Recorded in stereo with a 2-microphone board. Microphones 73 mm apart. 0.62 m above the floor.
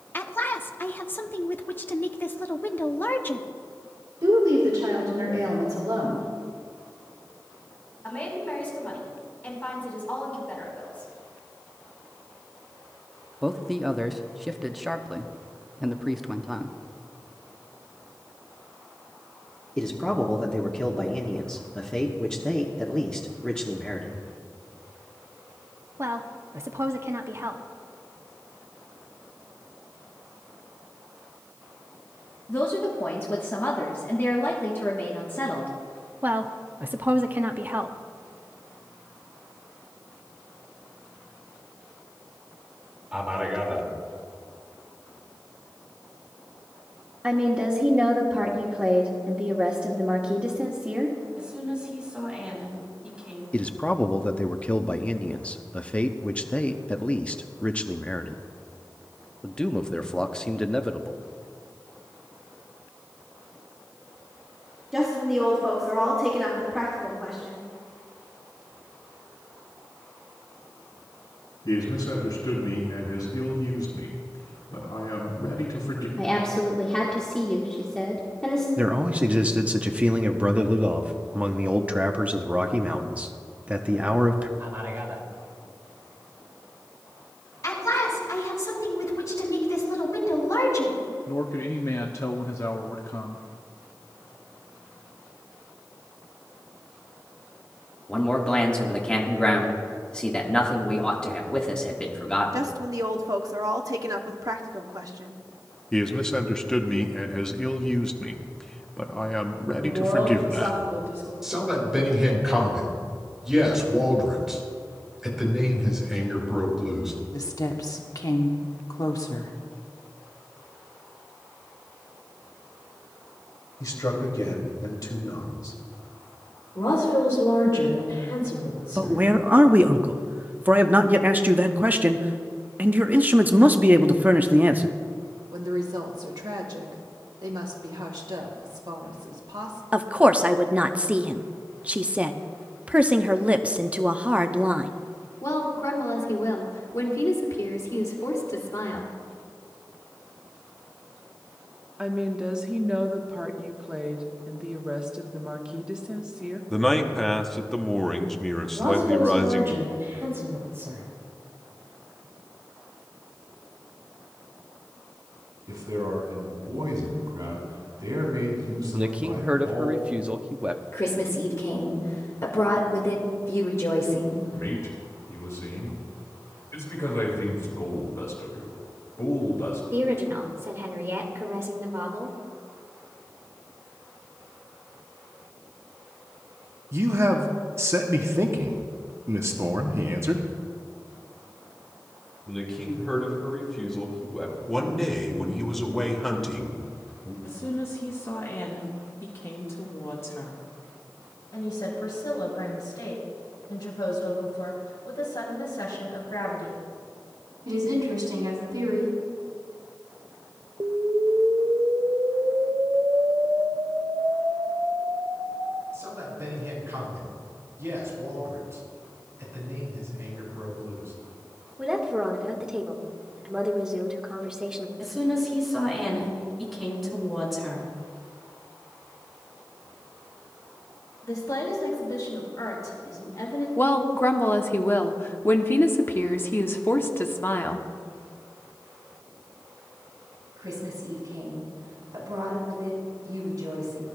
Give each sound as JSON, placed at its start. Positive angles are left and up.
{"t": 0.1, "sound": "a man speaking", "side_deg": 30, "distance_m": 0.7}
{"t": 4.2, "sound": "a woman speaking", "side_deg": -60, "distance_m": 1.9}
{"t": 8.0, "sound": "a woman speaking", "side_deg": 25, "distance_m": 4.5}
{"t": 13.4, "sound": "a man speaking", "side_deg": 0, "distance_m": 0.6}
{"t": 19.8, "sound": "a man speaking", "side_deg": 10, "distance_m": 0.9}
{"t": 26.0, "sound": "a woman speaking", "side_deg": -35, "distance_m": 0.7}
{"t": 32.5, "sound": "a woman speaking", "side_deg": 35, "distance_m": 1.2}
{"t": 36.2, "sound": "a woman speaking", "side_deg": -25, "distance_m": 0.6}
{"t": 43.1, "sound": "a man speaking", "side_deg": -10, "distance_m": 2.0}
{"t": 47.2, "sound": "a woman speaking", "side_deg": -20, "distance_m": 1.1}
{"t": 51.4, "sound": "a woman speaking", "side_deg": -15, "distance_m": 4.0}
{"t": 53.5, "sound": "a man speaking", "side_deg": 20, "distance_m": 0.5}
{"t": 59.4, "sound": "a man speaking", "side_deg": 15, "distance_m": 0.6}
{"t": 64.9, "sound": "a woman speaking", "side_deg": -5, "distance_m": 1.9}
{"t": 71.7, "sound": "a man speaking", "side_deg": 60, "distance_m": 4.0}
{"t": 76.2, "sound": "a woman speaking", "side_deg": 10, "distance_m": 1.3}
{"t": 78.8, "sound": "a man speaking", "side_deg": -20, "distance_m": 0.8}
{"t": 84.6, "sound": "a man speaking", "side_deg": -35, "distance_m": 2.0}
{"t": 87.6, "sound": "a man speaking", "side_deg": 50, "distance_m": 5.0}
{"t": 91.3, "sound": "a man speaking", "side_deg": 40, "distance_m": 0.7}
{"t": 98.1, "sound": "a man speaking", "side_deg": 15, "distance_m": 1.5}
{"t": 102.5, "sound": "a woman speaking", "side_deg": -55, "distance_m": 0.9}
{"t": 105.9, "sound": "a man speaking", "side_deg": 10, "distance_m": 0.9}
{"t": 109.8, "sound": "a woman speaking", "side_deg": -35, "distance_m": 2.5}
{"t": 111.4, "sound": "a man speaking", "side_deg": -5, "distance_m": 4.0}
{"t": 117.3, "sound": "a woman speaking", "side_deg": 55, "distance_m": 0.9}
{"t": 123.8, "sound": "a man speaking", "side_deg": 60, "distance_m": 2.5}
{"t": 126.8, "sound": "a woman speaking", "side_deg": 65, "distance_m": 2.5}
{"t": 128.9, "sound": "a man speaking", "side_deg": -25, "distance_m": 0.6}
{"t": 135.5, "sound": "a woman speaking", "side_deg": -70, "distance_m": 1.8}
{"t": 139.9, "sound": "a woman speaking", "side_deg": -15, "distance_m": 0.5}
{"t": 145.4, "sound": "a woman speaking", "side_deg": 55, "distance_m": 2.5}
{"t": 152.0, "sound": "a woman speaking", "side_deg": -10, "distance_m": 1.1}
{"t": 156.7, "sound": "a man speaking", "side_deg": 5, "distance_m": 0.8}
{"t": 158.7, "sound": "a woman speaking", "side_deg": -35, "distance_m": 5.0}
{"t": 165.7, "sound": "a man speaking", "side_deg": -75, "distance_m": 4.5}
{"t": 168.9, "sound": "a man speaking", "side_deg": -15, "distance_m": 0.6}
{"t": 170.9, "sound": "a woman speaking", "side_deg": 40, "distance_m": 1.9}
{"t": 174.5, "sound": "a man speaking", "side_deg": 45, "distance_m": 4.0}
{"t": 179.9, "sound": "a woman speaking", "side_deg": -35, "distance_m": 1.9}
{"t": 186.9, "sound": "a man speaking", "side_deg": -35, "distance_m": 0.9}
{"t": 192.5, "sound": "a man speaking", "side_deg": 5, "distance_m": 3.0}
{"t": 194.7, "sound": "a man speaking", "side_deg": 5, "distance_m": 1.9}
{"t": 197.4, "sound": "a woman speaking", "side_deg": 40, "distance_m": 1.5}
{"t": 201.5, "sound": "a woman speaking", "side_deg": 70, "distance_m": 4.0}
{"t": 207.7, "sound": "a woman speaking", "side_deg": -75, "distance_m": 4.5}
{"t": 210.8, "sound": "an explosion", "side_deg": -55, "distance_m": 0.7}
{"t": 215.9, "sound": "a man speaking", "side_deg": -40, "distance_m": 5.5}
{"t": 221.8, "sound": "a woman speaking", "side_deg": -10, "distance_m": 1.5}
{"t": 225.0, "sound": "a woman speaking", "side_deg": 0, "distance_m": 5.5}
{"t": 231.2, "sound": "a woman speaking", "side_deg": 55, "distance_m": 2.0}
{"t": 233.8, "sound": "a woman speaking", "side_deg": 35, "distance_m": 0.9}
{"t": 240.6, "sound": "a woman speaking", "side_deg": -60, "distance_m": 5.5}